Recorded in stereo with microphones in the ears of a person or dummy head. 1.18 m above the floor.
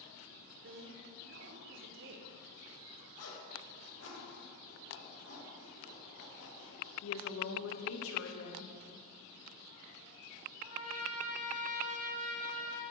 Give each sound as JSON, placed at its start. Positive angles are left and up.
{"t": 0.6, "sound": "a woman speaking", "side_deg": -50, "distance_m": 0.6}
{"t": 3.2, "sound": "a zipper", "side_deg": 75, "distance_m": 1.5}
{"t": 7.0, "sound": "a woman speaking", "side_deg": 65, "distance_m": 1.0}
{"t": 10.6, "sound": "a trumpet", "side_deg": -30, "distance_m": 2.0}